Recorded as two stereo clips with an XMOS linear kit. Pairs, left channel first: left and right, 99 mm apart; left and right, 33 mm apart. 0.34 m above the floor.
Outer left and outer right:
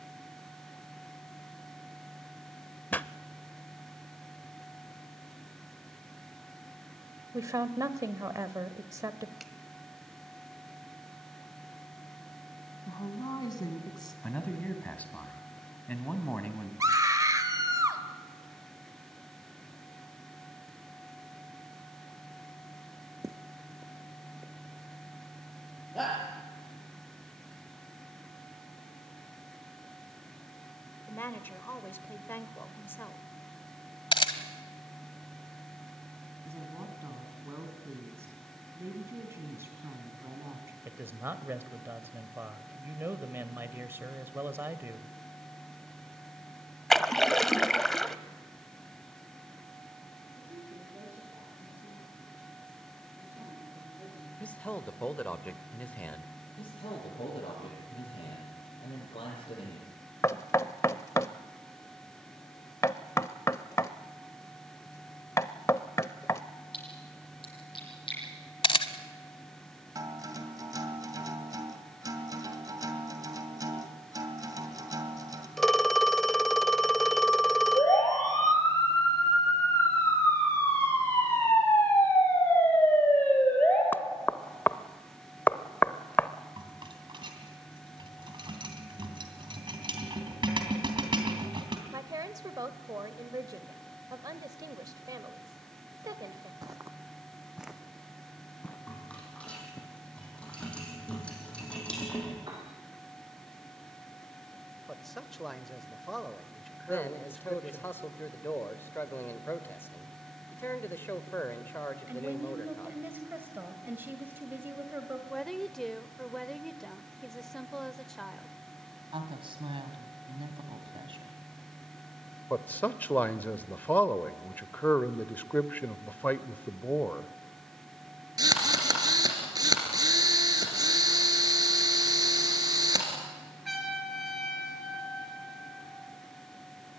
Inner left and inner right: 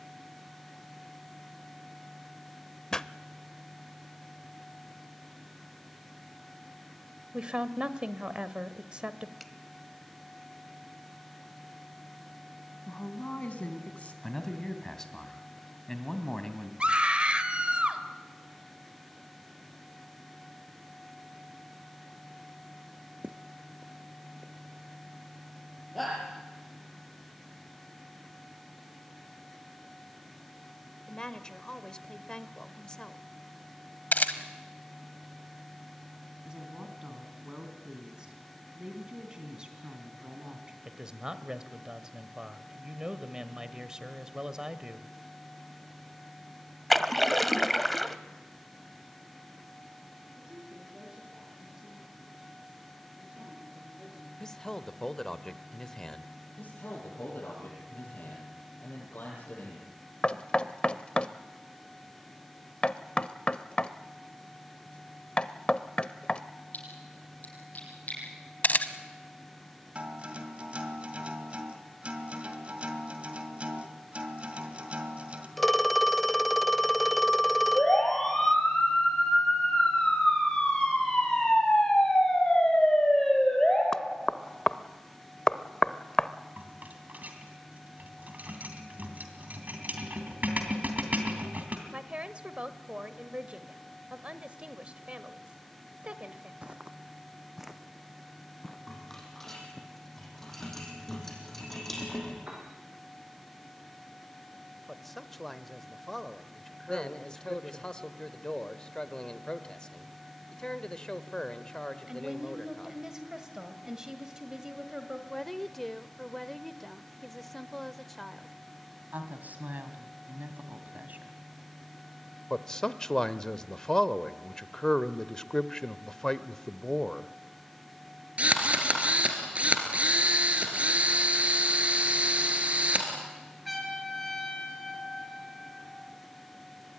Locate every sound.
2.9 s a pop: 20° left (ahead or behind), 0.5 m
7.3 s a woman speaking: 35° right (ahead or behind), 1.1 m
9.4 s a finger snap: centre (ahead or behind), 1.5 m
12.9 s a woman speaking: 45° left (ahead or behind), 2.5 m
14.2 s a man speaking: 15° left (ahead or behind), 2.5 m
16.8 s a scream: 35° right (ahead or behind), 1.4 m
23.2 s footsteps: 35° right (ahead or behind), 1.5 m; by 24.5 s 10° right (ahead or behind), 2.5 m
25.9 s a shout: centre (ahead or behind), 6 m
31.1 s a woman speaking: 20° left (ahead or behind), 1.2 m
34.1 s a camera shutter: 60° left (ahead or behind), 1.4 m
36.5 s a woman speaking: 25° right (ahead or behind), 3.5 m
40.9 s a man speaking: 25° right (ahead or behind), 1.3 m
46.9 s a splash: 5° left (ahead or behind), 0.9 m
50.4 s a woman speaking: 30° right (ahead or behind), 8.5 m
54.4 s a man speaking: 15° left (ahead or behind), 0.9 m
56.6 s a man speaking: 65° left (ahead or behind), 9 m
60.2 s knocking: 30° left (ahead or behind), 0.8 m
66.7 s a splash: 55° left (ahead or behind), 8 m
68.6 s a camera shutter: 60° left (ahead or behind), 1.1 m
70.0 s a guitar: 40° right (ahead or behind), 2 m
75.6 s a phone ringing: 5° left (ahead or behind), 0.8 m
77.8 s a siren: 35° left (ahead or behind), 9 m; by 83.8 s 15° left (ahead or behind), 8.5 m
83.9 s knocking: 20° left (ahead or behind), 0.7 m
86.6 s a rattle: 55° right (ahead or behind), 3 m
91.9 s a woman speaking: 40° right (ahead or behind), 1.3 m
96.6 s footsteps: 40° right (ahead or behind), 1.2 m; by 99.9 s 25° left (ahead or behind), 2.5 m
98.9 s a rattle: 10° left (ahead or behind), 6 m
102.5 s a piano: 45° right (ahead or behind), 5.5 m
104.9 s a man speaking: 5° left (ahead or behind), 0.9 m
106.9 s a man speaking: 25° left (ahead or behind), 1.2 m
112.1 s a woman speaking: 20° right (ahead or behind), 1.8 m
115.3 s a woman speaking: 5° left (ahead or behind), 0.8 m
119.1 s a woman speaking: 60° right (ahead or behind), 2.5 m
122.5 s a man speaking: 20° left (ahead or behind), 0.8 m
128.4 s a drill: 40° right (ahead or behind), 3 m
133.7 s a trumpet: centre (ahead or behind), 6.5 m